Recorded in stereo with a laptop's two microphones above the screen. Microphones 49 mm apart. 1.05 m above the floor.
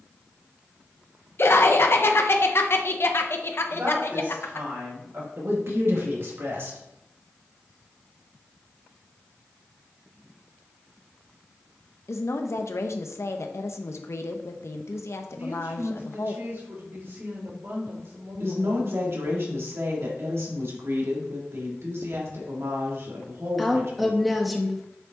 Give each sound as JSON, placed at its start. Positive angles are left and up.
{"t": 1.4, "sound": "laughter", "side_deg": 55, "distance_m": 0.9}
{"t": 3.7, "sound": "a woman speaking", "side_deg": -50, "distance_m": 3.5}
{"t": 5.4, "sound": "a man speaking", "side_deg": -55, "distance_m": 1.8}
{"t": 12.1, "sound": "a woman speaking", "side_deg": 70, "distance_m": 0.8}
{"t": 15.4, "sound": "a woman speaking", "side_deg": -60, "distance_m": 3.5}
{"t": 18.4, "sound": "a woman speaking", "side_deg": -60, "distance_m": 1.8}
{"t": 23.6, "sound": "a woman speaking", "side_deg": 0, "distance_m": 1.4}